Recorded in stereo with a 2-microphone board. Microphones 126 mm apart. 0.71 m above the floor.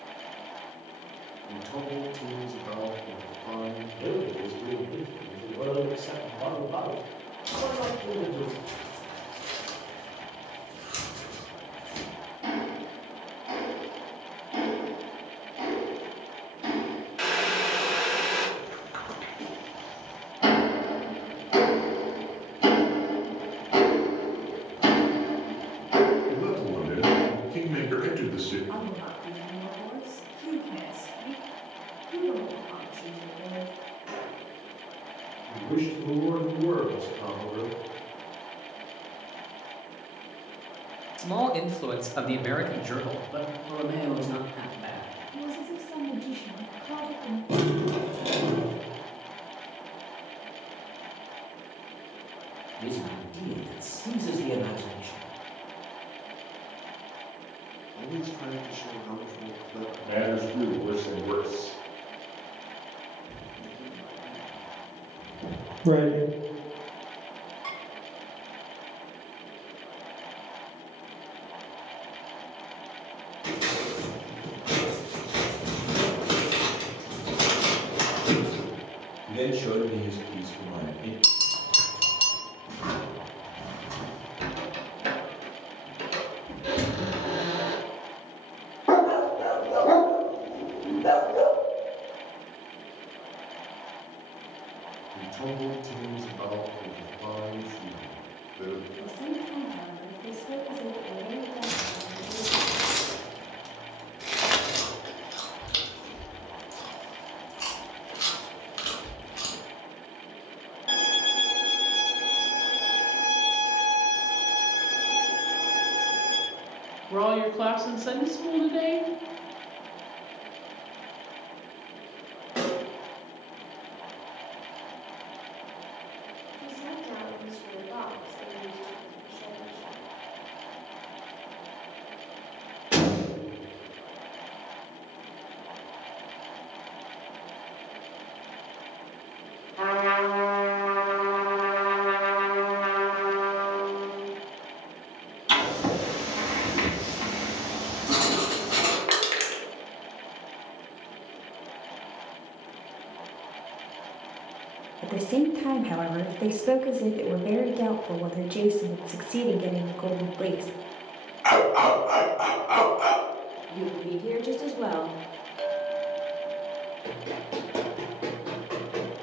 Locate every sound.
1.5 s a man speaking: centre (ahead or behind), 0.9 m
3.9 s a man speaking: 5° left (ahead or behind), 1.4 m
7.5 s crumpling: 45° right (ahead or behind), 1.1 m
12.4 s ticking: 45° right (ahead or behind), 1.1 m
17.2 s boiling: centre (ahead or behind), 0.6 m
18.6 s footsteps: 5° left (ahead or behind), 1.2 m; by 20.3 s 10° right (ahead or behind), 2 m
20.4 s ticking: 35° left (ahead or behind), 1.3 m
26.3 s a man speaking: centre (ahead or behind), 1.5 m
28.7 s a woman speaking: 20° right (ahead or behind), 0.9 m
34.1 s a gunshot: 5° right (ahead or behind), 1.1 m
35.5 s a man speaking: 20° left (ahead or behind), 1.8 m
41.2 s a man speaking: 5° left (ahead or behind), 0.5 m
43.3 s a man speaking: centre (ahead or behind), 1.0 m
45.3 s a woman speaking: centre (ahead or behind), 1.3 m
47.5 s dripping: 55° right (ahead or behind), 1.1 m
52.8 s a man speaking: 15° left (ahead or behind), 0.8 m
58.0 s a man speaking: 10° left (ahead or behind), 0.5 m
60.0 s a man speaking: 60° right (ahead or behind), 0.9 m
63.3 s writing: 60° right (ahead or behind), 0.6 m
67.6 s dishes clattering: 25° left (ahead or behind), 2.0 m
73.4 s scissors: 40° right (ahead or behind), 1.5 m
79.3 s a man speaking: 50° right (ahead or behind), 1.3 m
81.2 s a bell: 45° left (ahead or behind), 0.6 m
82.7 s a drawer: 25° right (ahead or behind), 1.9 m
84.4 s a squeak: 55° right (ahead or behind), 1.0 m
86.8 s a thud: 15° right (ahead or behind), 1.6 m
88.9 s a dog barking: 25° left (ahead or behind), 0.6 m
95.1 s a man speaking: 25° right (ahead or behind), 1.2 m
98.9 s a woman speaking: 40° left (ahead or behind), 0.9 m
101.6 s crumpling: centre (ahead or behind), 0.7 m
104.8 s chewing: 30° left (ahead or behind), 0.7 m
110.9 s a violin: 40° right (ahead or behind), 1.0 m
117.1 s a woman speaking: 5° right (ahead or behind), 0.7 m
122.6 s a snare drum: 15° right (ahead or behind), 1.9 m
126.6 s a woman speaking: centre (ahead or behind), 1.3 m
132.9 s a door slam: 15° right (ahead or behind), 1.7 m
139.8 s a trumpet: 20° left (ahead or behind), 1.3 m
145.5 s writing: 30° right (ahead or behind), 1.7 m
149.1 s crushing: 55° right (ahead or behind), 0.7 m
155.0 s a woman speaking: 10° right (ahead or behind), 0.5 m
161.4 s a dog barking: 5° left (ahead or behind), 1.4 m
163.7 s a woman speaking: centre (ahead or behind), 0.8 m
165.6 s a clink: centre (ahead or behind), 0.5 m
167.0 s running footsteps: 35° right (ahead or behind), 0.8 m; by 169.1 s 5° right (ahead or behind), 2.5 m